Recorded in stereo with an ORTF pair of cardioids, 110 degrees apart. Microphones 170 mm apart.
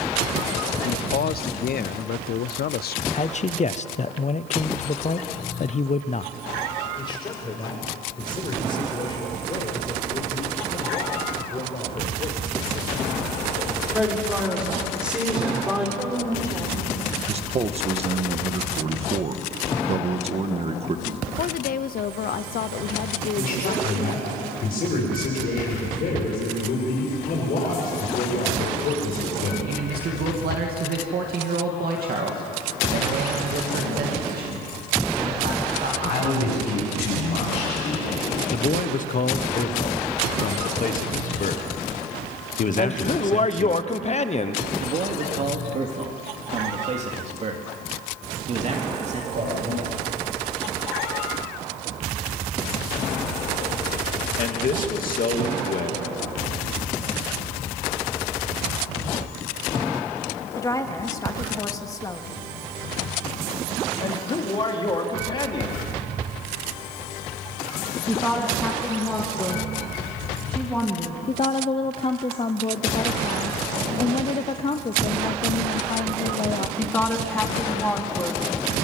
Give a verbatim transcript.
He paused again, but there was not a... Had she guessed that when it came to the point that he would not? It struck her that, considering the situation of the way, that it would be Freddy Fires, season five. His pulse was then one forty-four, double its ordinary quickly. Before the day was over, I saw that we had to do something. Considering the situation of affairs, it would be unwise to go back to the court. In Mister Gould's letters to his fourteen-year-old boy, Charles. I always do too much. The boy was called Opal from the place of his birth. He was after And who are your companions? The boy was called Berthel from the place of his birth. He was after the same. And this was so good. The driver started the horses slowly. And who are your companions? He thought of Captain Hawthorne. She wondered. He thought of the little compass on board the Butterfly, and wondered if a compass would help them in finding their way up. He thought of Captain Hawthorne.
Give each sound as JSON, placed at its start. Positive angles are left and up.
{"t": 0.8, "sound": "a man speaking", "azimuth_deg": 65, "distance_m": 0.5}
{"t": 3.1, "sound": "a man speaking", "azimuth_deg": 45, "distance_m": 0.7}
{"t": 7.0, "sound": "a man speaking", "azimuth_deg": 25, "distance_m": 5.5}
{"t": 13.9, "sound": "a man speaking", "azimuth_deg": -5, "distance_m": 5.5}
{"t": 16.0, "sound": "a woman speaking", "azimuth_deg": -25, "distance_m": 7.0}
{"t": 17.3, "sound": "a man speaking", "azimuth_deg": -40, "distance_m": 1.6}
{"t": 21.3, "sound": "a woman speaking", "azimuth_deg": 60, "distance_m": 0.8}
{"t": 23.4, "sound": "a man speaking", "azimuth_deg": 60, "distance_m": 7.5}
{"t": 29.6, "sound": "a man speaking", "azimuth_deg": -60, "distance_m": 2.5}
{"t": 36.0, "sound": "a man speaking", "azimuth_deg": 65, "distance_m": 9.0}
{"t": 38.5, "sound": "a man speaking", "azimuth_deg": 50, "distance_m": 1.5}
{"t": 42.8, "sound": "a man speaking", "azimuth_deg": 40, "distance_m": 1.2}
{"t": 44.8, "sound": "a man speaking", "azimuth_deg": -40, "distance_m": 2.5}
{"t": 49.3, "sound": "a man speaking", "azimuth_deg": -55, "distance_m": 8.5}
{"t": 54.4, "sound": "a man speaking", "azimuth_deg": 55, "distance_m": 3.0}
{"t": 60.6, "sound": "a woman speaking", "azimuth_deg": 20, "distance_m": 2.0}
{"t": 64.0, "sound": "a man speaking", "azimuth_deg": 30, "distance_m": 3.0}
{"t": 68.1, "sound": "a woman speaking", "azimuth_deg": 10, "distance_m": 2.5}
{"t": 71.3, "sound": "a woman speaking", "azimuth_deg": 35, "distance_m": 0.8}
{"t": 76.8, "sound": "a woman speaking", "azimuth_deg": 10, "distance_m": 2.5}